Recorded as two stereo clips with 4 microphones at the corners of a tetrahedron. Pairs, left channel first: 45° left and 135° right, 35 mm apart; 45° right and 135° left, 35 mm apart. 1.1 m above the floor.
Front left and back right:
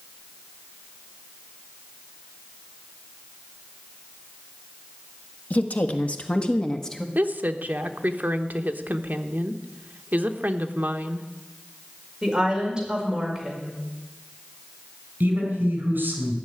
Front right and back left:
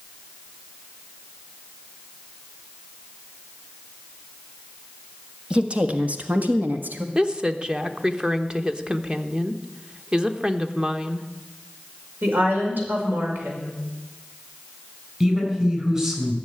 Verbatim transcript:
It had taken us twenty minutes to... This, said Jack, referring to his companion, is a friend of mine. The island of Marken. Even he who sleeps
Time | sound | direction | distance
5.5 | a woman speaking | 75° left | 1.6 m
7.2 | a woman speaking | 160° right | 1.1 m
12.2 | a woman speaking | 155° left | 4.5 m
15.2 | a man speaking | 155° right | 4 m